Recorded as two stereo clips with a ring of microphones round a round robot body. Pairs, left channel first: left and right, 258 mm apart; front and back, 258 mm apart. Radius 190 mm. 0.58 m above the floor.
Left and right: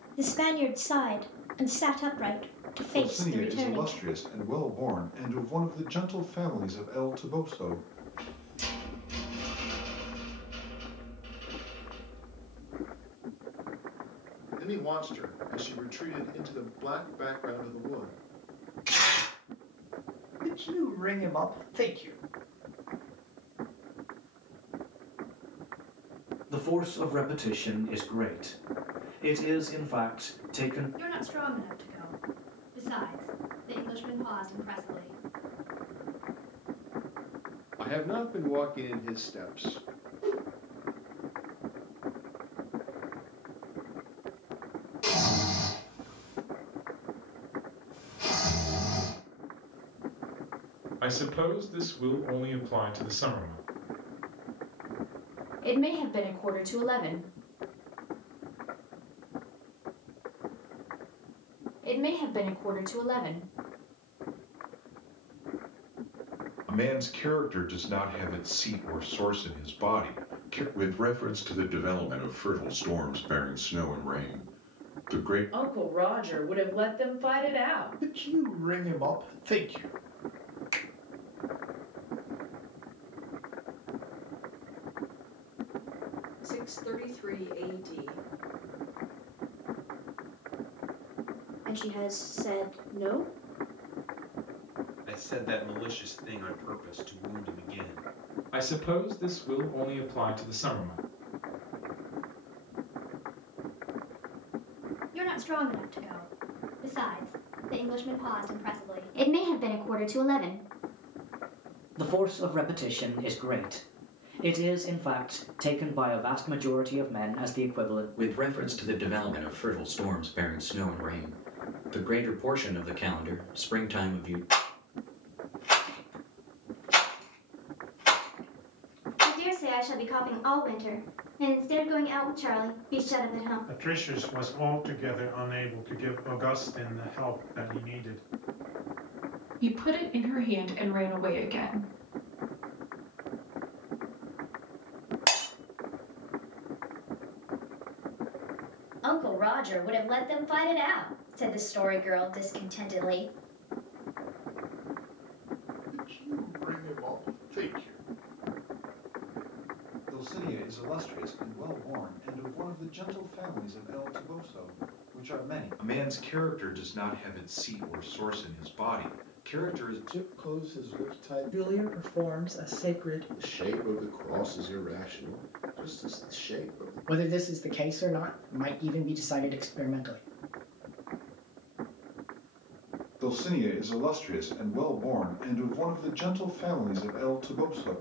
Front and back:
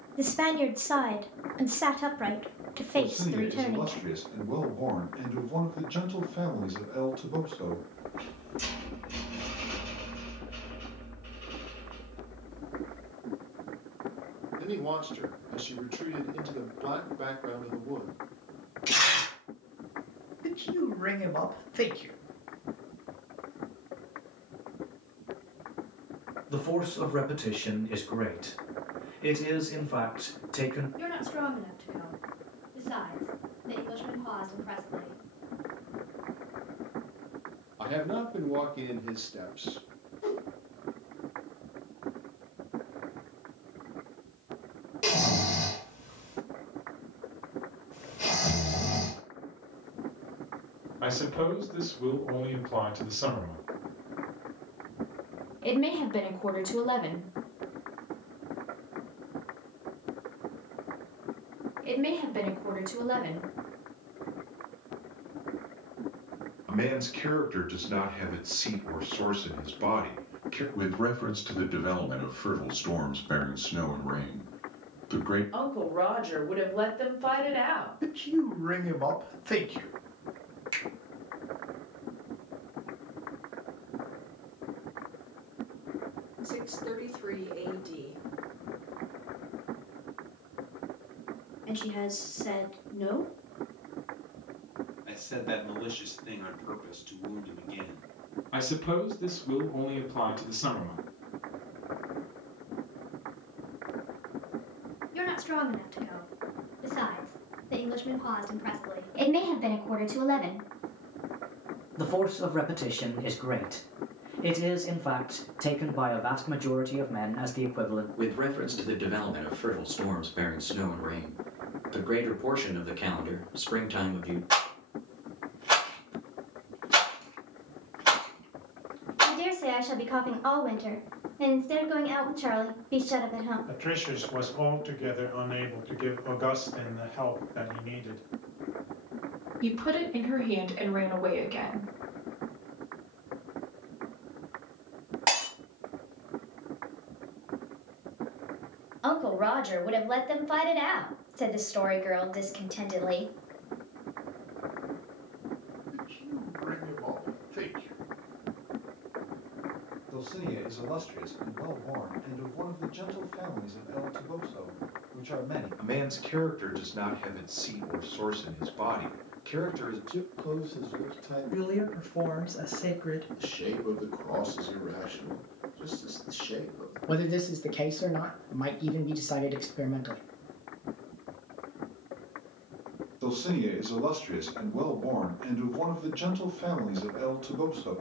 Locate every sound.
0.2 s a woman speaking: 105° left, 0.6 m
3.0 s a man speaking: 175° left, 0.9 m
7.9 s a rattle: 105° right, 1.2 m
14.6 s a man speaking: 115° left, 0.9 m
18.9 s tearing paper: 30° right, 0.8 m
20.4 s a man speaking: 20° left, 0.7 m
26.5 s a man speaking: 10° right, 1.3 m
31.0 s a woman speaking: 85° right, 0.9 m
37.8 s a man speaking: 165° left, 0.6 m
40.2 s a whoosh: straight ahead, 0.9 m
45.0 s snoring: 65° left, 0.7 m
51.0 s a man speaking: 105° right, 0.9 m
55.6 s a woman speaking: 40° left, 0.6 m
61.8 s a woman speaking: 155° left, 0.8 m
66.7 s a man speaking: 145° left, 1.0 m
70.7 s a man speaking: 35° right, 0.8 m
75.5 s a woman speaking: 90° right, 1.0 m
78.0 s a man speaking: 90° right, 0.6 m
80.7 s a finger snap: 140° right, 0.8 m
86.4 s a woman speaking: 115° left, 1.0 m
91.7 s a woman speaking: 40° left, 1.5 m
95.0 s a man speaking: 50° left, 2.0 m
98.5 s a man speaking: 55° left, 1.9 m
105.1 s a woman speaking: 5° right, 0.7 m
109.2 s a woman speaking: 175° left, 1.3 m
112.0 s a man speaking: 60° right, 0.6 m
118.2 s a man speaking: 130° left, 1.2 m
124.5 s a rattle: 120° left, 1.3 m
129.2 s a woman speaking: 90° left, 1.2 m
133.7 s a man speaking: 65° left, 1.6 m
139.6 s a woman speaking: 110° right, 1.3 m
145.3 s breaking glass: 130° right, 0.7 m
149.0 s a woman speaking: 90° left, 1.3 m
155.9 s a man speaking: 110° right, 0.8 m
160.1 s a man speaking: 40° right, 1.0 m
165.8 s a man speaking: 110° left, 1.0 m
170.1 s a man speaking: 20° left, 1.8 m
171.5 s a woman speaking: 35° left, 0.9 m
173.4 s a man speaking: 60° left, 1.7 m
177.1 s a man speaking: 30° left, 0.6 m
183.2 s a man speaking: 135° left, 1.4 m